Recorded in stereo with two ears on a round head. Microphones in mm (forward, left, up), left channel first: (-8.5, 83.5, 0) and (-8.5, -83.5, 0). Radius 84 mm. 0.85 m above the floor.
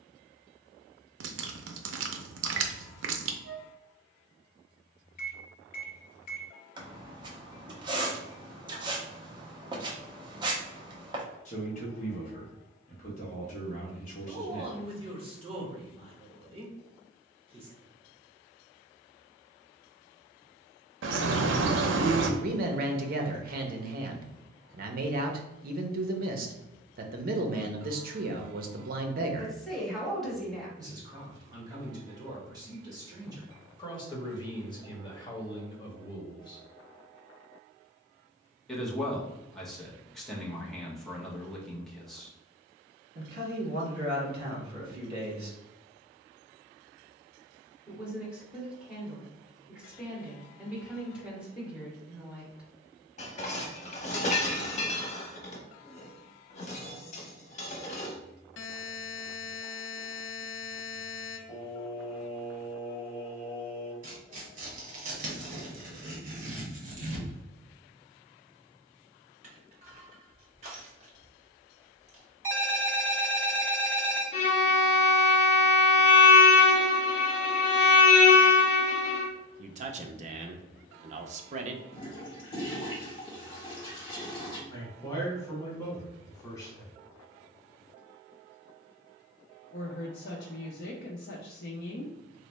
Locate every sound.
1.2 s dripping: 75° right (ahead or behind), 0.5 m
3.4 s a flute: 50° right (ahead or behind), 1.0 m
5.2 s a microwave: 55° left (ahead or behind), 0.7 m
6.8 s a squeak: 25° right (ahead or behind), 0.7 m
11.4 s a man speaking: 40° left (ahead or behind), 0.9 m
14.3 s a man speaking: 30° right (ahead or behind), 1.2 m
21.0 s a bird: 70° right (ahead or behind), 0.5 m
22.4 s a man speaking: 50° right (ahead or behind), 0.7 m
29.3 s a woman speaking: centre (ahead or behind), 1.4 m
30.8 s a man speaking: 20° right (ahead or behind), 1.4 m
33.8 s a man speaking: 25° left (ahead or behind), 1.1 m
38.7 s a man speaking: centre (ahead or behind), 0.8 m
43.1 s a man speaking: 55° right (ahead or behind), 1.5 m
47.9 s a woman speaking: 5° right (ahead or behind), 1.5 m
53.2 s dishes clattering: 35° left (ahead or behind), 0.8 m
58.6 s a buzzer: 70° left (ahead or behind), 0.5 m
61.5 s singing: 5° right (ahead or behind), 1.9 m
64.0 s tearing paper: 45° right (ahead or behind), 1.4 m
69.4 s crushing: 40° right (ahead or behind), 1.5 m
72.4 s a ringtone: 10° right (ahead or behind), 1.9 m
74.3 s a violin: 40° left (ahead or behind), 1.1 m
79.6 s a man speaking: 40° right (ahead or behind), 0.6 m
81.9 s a toilet flushing: 25° left (ahead or behind), 1.3 m
84.7 s a man speaking: 15° left (ahead or behind), 1.1 m
89.7 s a woman speaking: 55° left (ahead or behind), 0.6 m